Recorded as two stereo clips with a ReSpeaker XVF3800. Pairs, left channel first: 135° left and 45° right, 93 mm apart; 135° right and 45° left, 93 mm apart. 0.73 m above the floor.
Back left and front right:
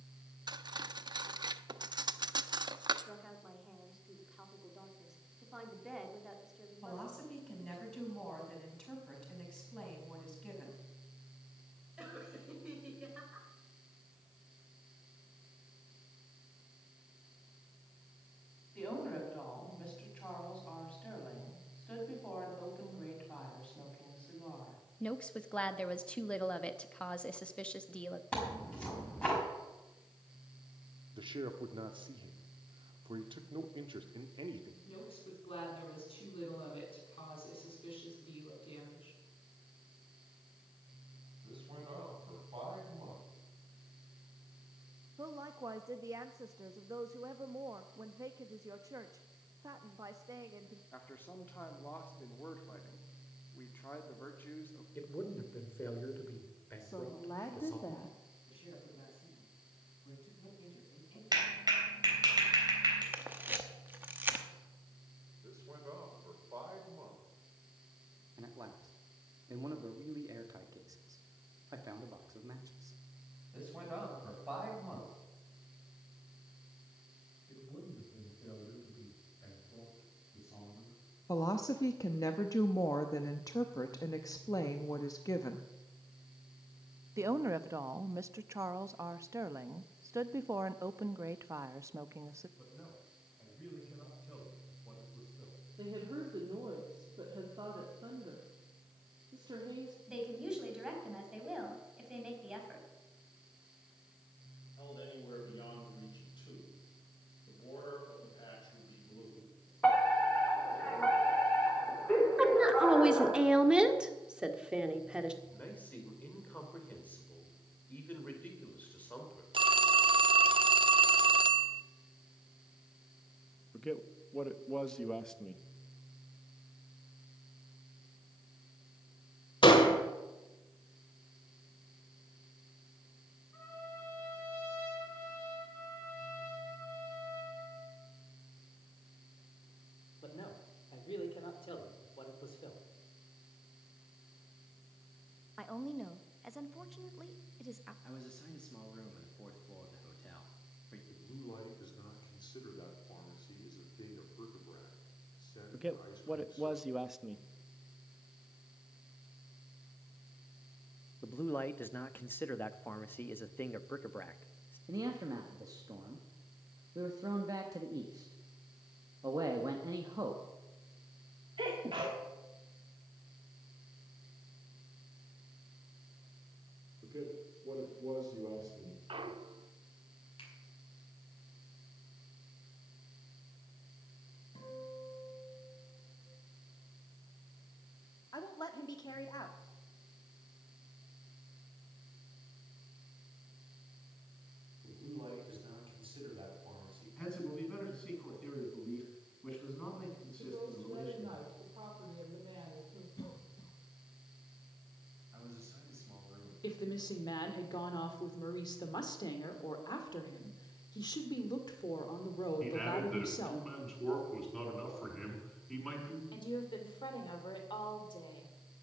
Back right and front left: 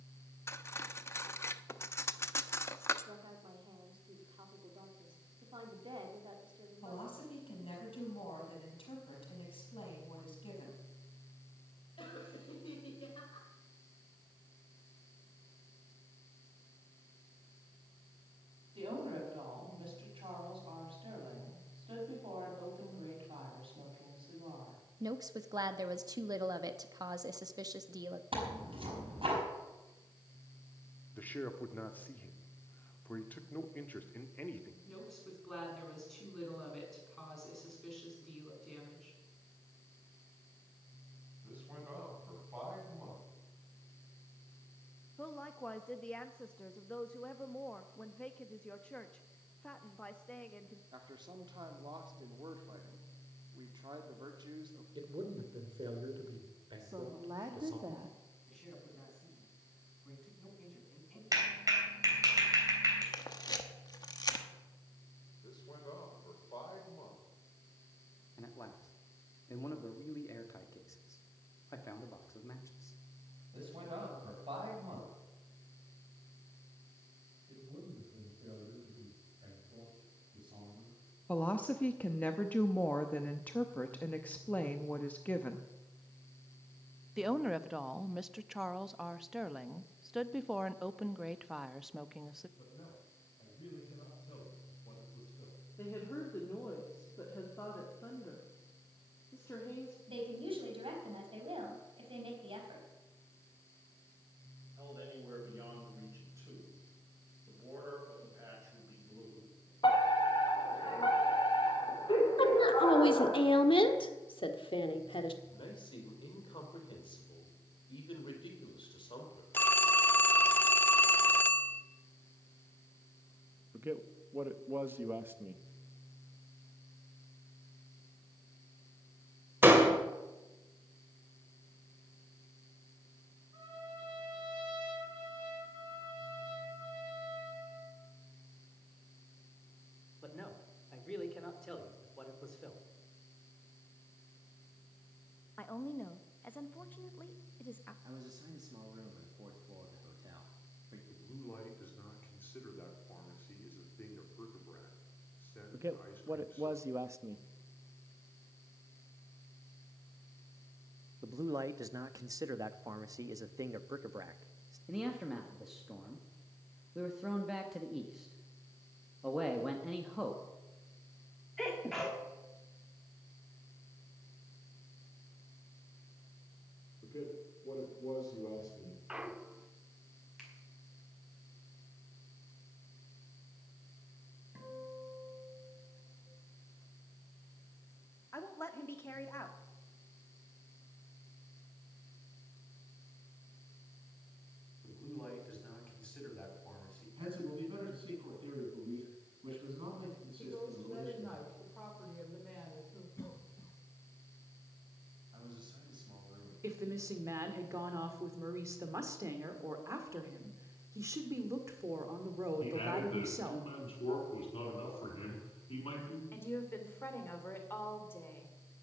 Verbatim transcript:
Struck out my hand through the palpable darkness to find the bed without disturbing Buzzy. Philosophy can never do more than interpret and explain what is given. Yeah. The owner of it all, Mister Charles R. Sterling, stood before an open grate fire smoking a cigar. Noakes was glad there was too little of it to cause a suspicious deal of... The sheriff would not see him, for he took no interest in anything. Noakes was glad there was too little of it to cause a suspicious deal of damage. This went on for five months. So likewise did the ancestors of those who evermore, when vacant is your church, fatten by staying in... After some time lost in word fighting, we tried the virtues of... It wouldn't have been failure to be bankrupt. So the lad did that. The sheriff would not see him, for he took no interest in anything. This went on for five months. And at last, in one of the really airtight cases, I found a box of matches. This went on for five months. It wouldn't have been failure to be bankrupt, dishonored. Philosophy can never do more than interpret and explain what is given. The owner of it all, Mister Charles R. Sterling, stood before an open grate fire smoking a cigar. But no, I really cannot tell you what it was still. They had heard the noise, but had thought it thunder. Mister Hayes... They can usually direct them as they will, if they make the effort. Held anywhere beyond Region two, the border of the patch would be blue. Always an ailment, said Fanny pettishly. May seem incomprehensible, even ridiculous to some critics. Forget what it was you asked me. But no, I really cannot tell you what it was still. I only know, as unfortunately, it is out. I was assigned a small room on the fourth floor of the hotel. The blue light does not consider that pharmacy as a thing of bric-a-brac. Forget what it was you asked me. The blue light does not consider that pharmacy as a thing of bric-a-brac. In the aftermath of this storm, we were thrown back to the east. Away went any hope. Forget what it was you asked me. I won't let him be carried out. The blue light does not consider that pharmacy. Hence, it will be better to seek for a theory of belief which does not make consist of the recognize the property of the man with whom. I was assigned a small room. If the missing man had gone off with Maurice the Mustanger or after him, he should be looked for on the road. He the latter himself. Two men's work was not enough for him. He might do. And you have been fretting over it all day.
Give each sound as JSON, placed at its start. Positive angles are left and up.
{"t": 0.5, "sound": "cutlery clinking", "azimuth_deg": -75, "distance_m": 0.5}
{"t": 3.1, "sound": "a woman speaking", "azimuth_deg": 40, "distance_m": 2.0}
{"t": 6.8, "sound": "a woman speaking", "azimuth_deg": -145, "distance_m": 5.0}
{"t": 12.0, "sound": "laughter", "azimuth_deg": -125, "distance_m": 2.5}
{"t": 18.8, "sound": "a woman speaking", "azimuth_deg": 55, "distance_m": 6.0}
{"t": 25.0, "sound": "a woman speaking", "azimuth_deg": 60, "distance_m": 0.9}
{"t": 28.3, "sound": "tearing paper", "azimuth_deg": 55, "distance_m": 5.5}
{"t": 31.1, "sound": "a man speaking", "azimuth_deg": -65, "distance_m": 1.2}
{"t": 34.9, "sound": "a woman speaking", "azimuth_deg": 140, "distance_m": 7.0}
{"t": 41.4, "sound": "a man speaking", "azimuth_deg": -25, "distance_m": 5.5}
{"t": 45.2, "sound": "a woman speaking", "azimuth_deg": -65, "distance_m": 0.6}
{"t": 50.9, "sound": "a man speaking", "azimuth_deg": 70, "distance_m": 1.8}
{"t": 55.0, "sound": "a man speaking", "azimuth_deg": 70, "distance_m": 2.0}
{"t": 56.8, "sound": "a woman speaking", "azimuth_deg": 85, "distance_m": 1.1}
{"t": 58.5, "sound": "a man speaking", "azimuth_deg": 130, "distance_m": 6.5}
{"t": 61.3, "sound": "a clap", "azimuth_deg": -5, "distance_m": 3.5}
{"t": 63.1, "sound": "a camera shutter", "azimuth_deg": -110, "distance_m": 1.1}
{"t": 65.4, "sound": "a man speaking", "azimuth_deg": -100, "distance_m": 3.5}
{"t": 68.4, "sound": "a man speaking", "azimuth_deg": -85, "distance_m": 1.4}
{"t": 73.5, "sound": "a man speaking", "azimuth_deg": 35, "distance_m": 5.5}
{"t": 77.5, "sound": "a man speaking", "azimuth_deg": 75, "distance_m": 5.5}
{"t": 81.3, "sound": "a woman speaking", "azimuth_deg": 160, "distance_m": 0.7}
{"t": 87.2, "sound": "a woman speaking", "azimuth_deg": -40, "distance_m": 0.6}
{"t": 92.6, "sound": "a man speaking", "azimuth_deg": -140, "distance_m": 4.5}
{"t": 95.8, "sound": "a woman speaking", "azimuth_deg": -75, "distance_m": 2.0}
{"t": 100.1, "sound": "a woman speaking", "azimuth_deg": 35, "distance_m": 4.0}
{"t": 104.8, "sound": "a man speaking", "azimuth_deg": 105, "distance_m": 4.5}
{"t": 109.8, "sound": "a fire alarm", "azimuth_deg": -150, "distance_m": 3.5}
{"t": 112.4, "sound": "a woman speaking", "azimuth_deg": -125, "distance_m": 1.4}
{"t": 115.4, "sound": "a man speaking", "azimuth_deg": -155, "distance_m": 3.0}
{"t": 119.5, "sound": "a phone ringing", "azimuth_deg": -70, "distance_m": 0.6}
{"t": 123.7, "sound": "a man speaking", "azimuth_deg": 60, "distance_m": 0.8}
{"t": 129.6, "sound": "a door slam", "azimuth_deg": 110, "distance_m": 1.8}
{"t": 133.5, "sound": "a trumpet", "azimuth_deg": 70, "distance_m": 4.0}
{"t": 140.2, "sound": "a man speaking", "azimuth_deg": 145, "distance_m": 2.0}
{"t": 145.6, "sound": "a woman speaking", "azimuth_deg": -130, "distance_m": 0.8}
{"t": 148.0, "sound": "a man speaking", "azimuth_deg": 60, "distance_m": 1.5}
{"t": 151.1, "sound": "a man speaking", "azimuth_deg": 160, "distance_m": 2.5}
{"t": 155.7, "sound": "a man speaking", "azimuth_deg": 35, "distance_m": 0.6}
{"t": 161.2, "sound": "a man speaking", "azimuth_deg": 75, "distance_m": 0.7}
{"t": 164.9, "sound": "a man speaking", "azimuth_deg": -40, "distance_m": 1.2}
{"t": 171.6, "sound": "a sneeze", "azimuth_deg": -50, "distance_m": 1.7}
{"t": 177.0, "sound": "a man speaking", "azimuth_deg": -90, "distance_m": 2.0}
{"t": 179.1, "sound": "a clunk", "azimuth_deg": -35, "distance_m": 0.6}
{"t": 180.4, "sound": "a finger snap", "azimuth_deg": 130, "distance_m": 5.0}
{"t": 184.6, "sound": "a guitar", "azimuth_deg": 120, "distance_m": 3.5}
{"t": 188.3, "sound": "a woman speaking", "azimuth_deg": 165, "distance_m": 1.6}
{"t": 194.8, "sound": "a man speaking", "azimuth_deg": -55, "distance_m": 4.5}
{"t": 197.2, "sound": "a man speaking", "azimuth_deg": 55, "distance_m": 6.5}
{"t": 200.4, "sound": "a woman speaking", "azimuth_deg": -45, "distance_m": 2.5}
{"t": 203.2, "sound": "a cough", "azimuth_deg": 170, "distance_m": 1.2}
{"t": 205.3, "sound": "a man speaking", "azimuth_deg": 15, "distance_m": 4.5}
{"t": 206.6, "sound": "a woman speaking", "azimuth_deg": 100, "distance_m": 1.9}
{"t": 212.6, "sound": "a man speaking", "azimuth_deg": -140, "distance_m": 5.5}
{"t": 216.3, "sound": "a woman speaking", "azimuth_deg": 160, "distance_m": 2.5}